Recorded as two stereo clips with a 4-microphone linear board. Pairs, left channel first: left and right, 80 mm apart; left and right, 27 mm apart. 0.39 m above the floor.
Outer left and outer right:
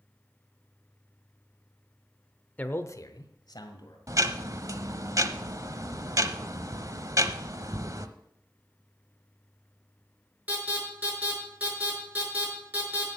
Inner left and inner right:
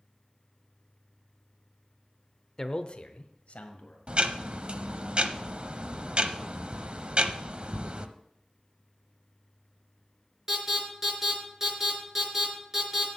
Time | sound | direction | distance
2.6 | a man speaking | 20° left (ahead or behind) | 0.8 m
4.1 | ticking | 45° right (ahead or behind) | 0.7 m
10.5 | an alarm | 20° right (ahead or behind) | 6 m